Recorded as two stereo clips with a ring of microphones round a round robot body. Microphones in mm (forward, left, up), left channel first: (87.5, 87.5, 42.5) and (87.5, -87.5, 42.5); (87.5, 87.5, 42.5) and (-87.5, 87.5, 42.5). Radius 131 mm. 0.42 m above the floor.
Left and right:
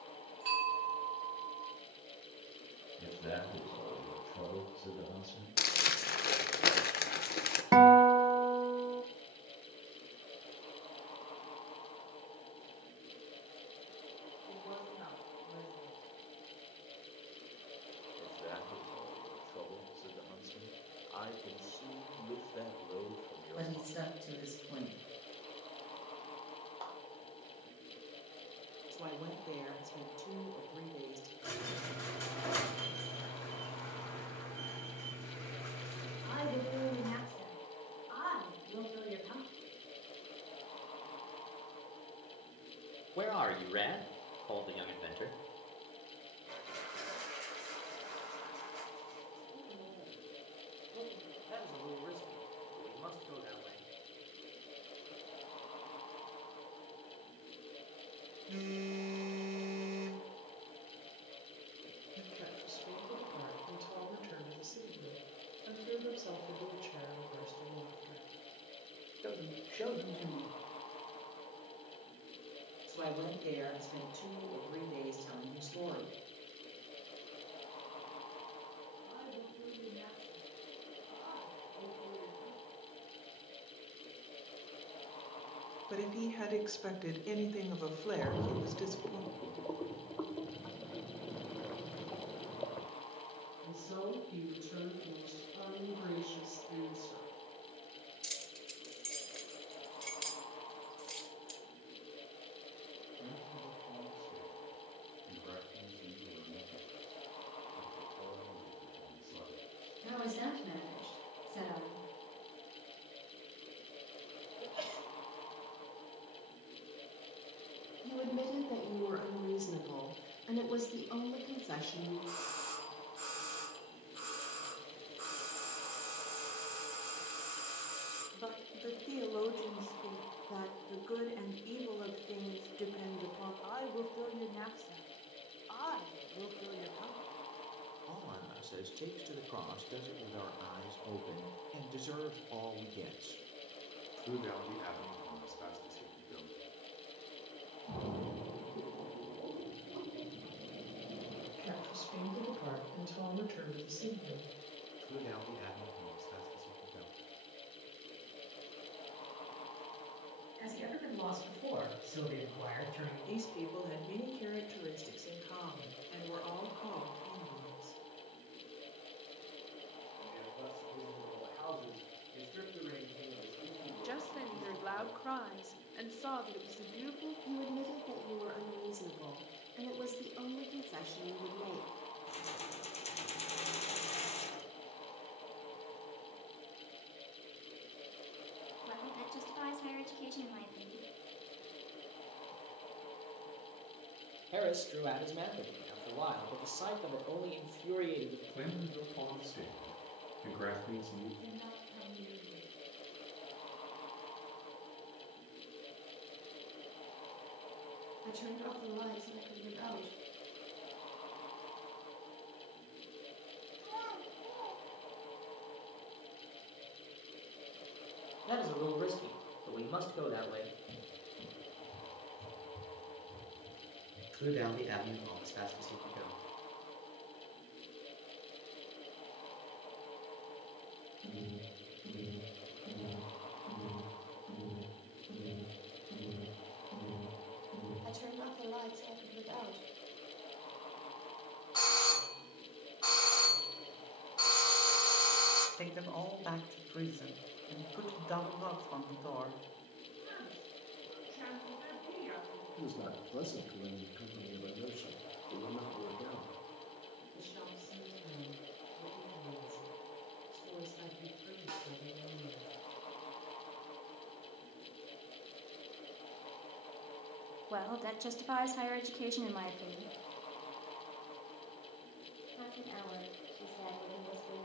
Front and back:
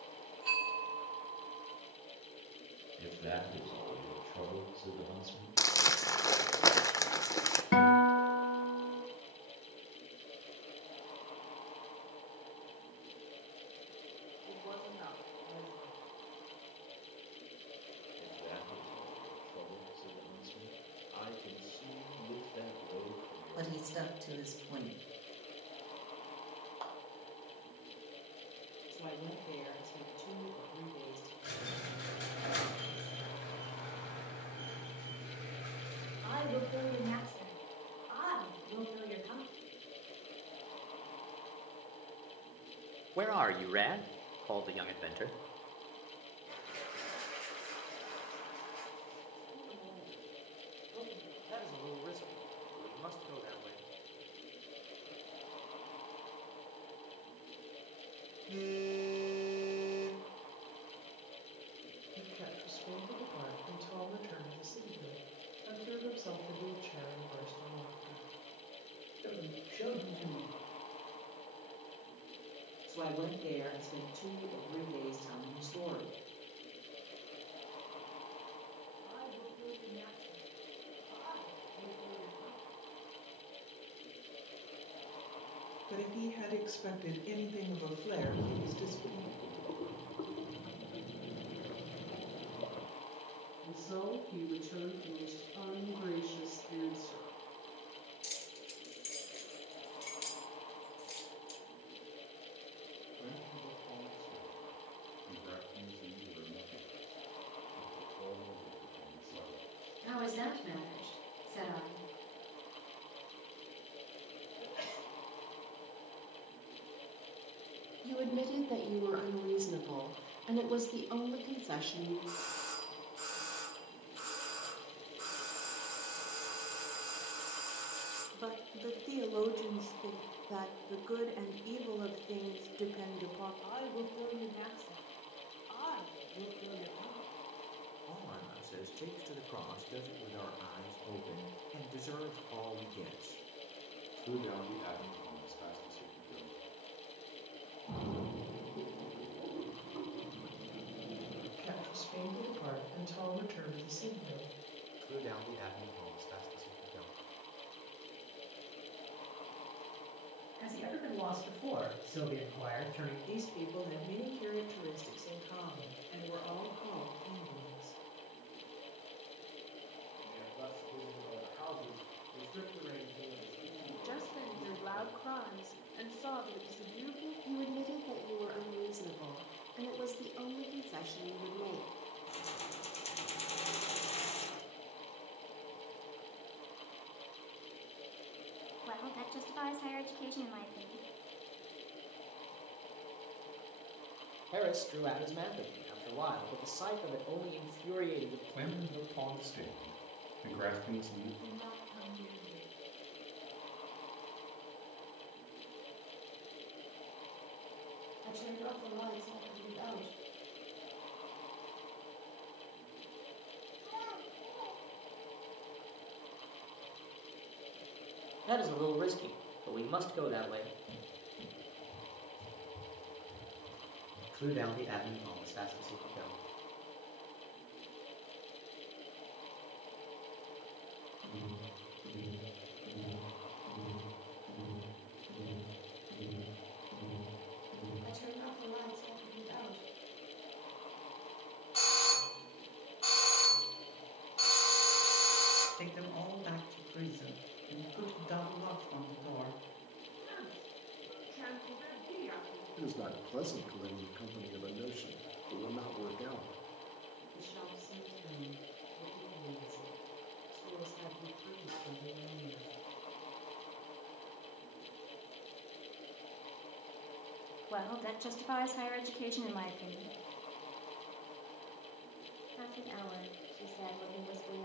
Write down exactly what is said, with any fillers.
If that is all your trouble, said the huntsman, it was enough, wasn't it? If that is all your trouble, said the huntsman, I can soon lift that load from your But he stuck to his point. So I went there and spent two or three days together. I will fill your knapsack. I will fill your cup. Where are you, Rad? Called the young inventor. Wait a moment. That is a little risky, but we must go that way. Ketch was fain to depart, and Tom returned to Cityville, and threw himself into a chair and burst in laughter. Show them, show them to me. So I went there and spent two or three days telling the story. I will fill your knapsack. I will fill your cup. But if he had expected anything of a flair, he was disappointed. And so he returned a most ungracious answer. When it was a false dawn, the Graffinsey were in wickedness, but for all looked upon silence. How is that managed? Said Arthur. You admitted that you were unreasonable, and it was the only concession you... But the theologians think that the good and evil of things depend upon... I will fill your knapsack. I will fill your cup. All on us as takes to the cross does it with our eyes open and deserves all we get. We'll down the avenue home as fast as he could go. Ketch was fain to depart, and Tom returned to Cityville. Flew down the avenue home as fast as he could go. Has he ever been lost before? Sylvia inquired, turning. These people had many characteristics in common, and were all called Indians. When they had thus visited all the houses, they stripped the rain king of his leafy robe. Just then he heard loud cries, and saw that it was the beautiful... You admitted that you were unreasonable, and it was the only concession you would make. Well, that justifies higher education in my opinion. Harris drew out his map again after a while, but the sight of it only infuriated the... Clambering upon the stand, the Graffinsey... Do not come near me. I turned off the light so I could look out. That is a little risky, but we must go that way. Flew down the avenue home as fast as he could go. I turned off the light so I could look out. Take them all back to prison and put a double lock on the door. Friends, what chance will there be after... It is not pleasant to live in the company of a notion that will not work out. The shop sniffed round, looking for Nancy. Stores had to be purchased by the landlord. Well, that justifies higher education in my opinion. Half an hour, she said, looking wistfully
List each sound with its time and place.
0.4 s a bell: 95° right, 4.5 m
3.0 s a man speaking: 150° left, 3 m
5.6 s crumpling: 70° left, 0.5 m
7.7 s a guitar: 20° right, 0.6 m
14.5 s a woman speaking: 170° left, 1.7 m
18.2 s a man speaking: 20° left, 1.2 m
23.6 s a woman speaking: 175° left, 2.5 m
26.8 s a clap: 135° right, 1.3 m
28.9 s a woman speaking: 25° right, 1.4 m
31.4 s a squeak: 15° left, 2.0 m
36.2 s a woman speaking: 150° left, 2.5 m
43.2 s a man speaking: 120° left, 0.8 m
46.5 s crushing: 120° right, 3.5 m
49.5 s a man speaking: 110° right, 1.3 m
51.5 s a man speaking: 155° right, 1.3 m
58.5 s a phone buzzing: 125° right, 0.8 m
62.3 s a woman speaking: 120° right, 1.6 m
69.2 s a man speaking: 10° left, 1.9 m
72.9 s a woman speaking: 90° right, 5 m
79.0 s a woman speaking: 130° right, 4.5 m
85.9 s a woman speaking: 5° left, 1.4 m
88.2 s a splash: 5° left, 0.9 m
93.6 s a woman speaking: 95° right, 3 m
98.2 s keys jangling: 5° left, 1.5 m
103.1 s a man speaking: 95° right, 3.5 m
110.0 s a woman speaking: 150° right, 3.5 m
114.6 s a sneeze: 30° right, 2.5 m
118.0 s a woman speaking: 145° left, 1.4 m
122.2 s a doorbell: 125° right, 4.5 m
128.3 s a woman speaking: 140° left, 1.1 m
133.6 s a woman speaking: 30° left, 1.1 m
138.1 s a man speaking: 55° right, 0.8 m
144.2 s a man speaking: 30° left, 1.6 m
147.9 s a splash: 125° right, 5 m
151.6 s a woman speaking: 130° right, 2.5 m
155.0 s a man speaking: 125° left, 1.8 m
160.6 s a man speaking: 105° right, 3 m
163.3 s a woman speaking: 40° left, 1.3 m
170.2 s a man speaking: 90° right, 3.5 m
174.0 s a woman speaking: straight ahead, 0.8 m
177.4 s a woman speaking: 140° right, 0.9 m
182.3 s keys jangling: 45° left, 0.7 m
188.9 s a woman speaking: 75° left, 1.1 m
194.5 s a man speaking: 120° right, 0.9 m
198.5 s a man speaking: 145° left, 2.5 m
201.4 s a woman speaking: 130° right, 4 m
208.2 s a woman speaking: 105° right, 4.5 m
213.8 s a child speaking: 120° right, 3.5 m
218.5 s a man speaking: 140° left, 1.3 m
220.9 s a cupboard door: 165° left, 1.8 m
224.3 s a man speaking: 100° right, 1.6 m
231.2 s an alarm: 150° right, 3.5 m
238.0 s a woman speaking: 30° right, 2.5 m
241.7 s a doorbell: 35° left, 1.5 m
245.8 s a man speaking: 15° left, 1.5 m
250.2 s a woman speaking: 95° right, 3.5 m
252.8 s a man speaking: 85° left, 1.1 m
257.3 s a woman speaking: 135° right, 5 m
261.7 s a snare drum: 60° right, 1.1 m
267.7 s a woman speaking: 50° right, 0.8 m
272.6 s a woman speaking: 55° left, 1.5 m